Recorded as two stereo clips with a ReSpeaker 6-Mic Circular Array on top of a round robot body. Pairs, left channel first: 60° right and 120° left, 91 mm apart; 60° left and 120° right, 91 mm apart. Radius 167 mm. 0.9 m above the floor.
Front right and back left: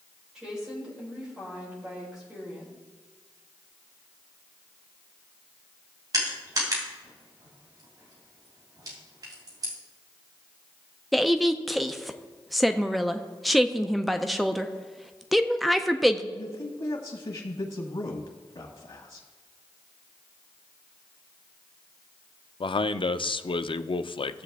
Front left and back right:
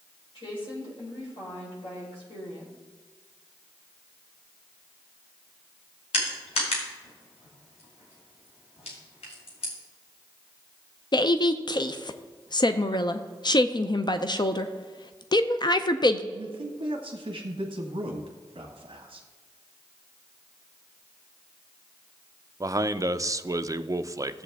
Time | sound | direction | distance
0.3 | a woman speaking | 35° left | 4 m
6.1 | crushing | 65° left | 2.5 m
11.1 | a woman speaking | 30° left | 0.6 m
16.3 | a man speaking | 90° right | 1.4 m
22.6 | a man speaking | 70° right | 0.6 m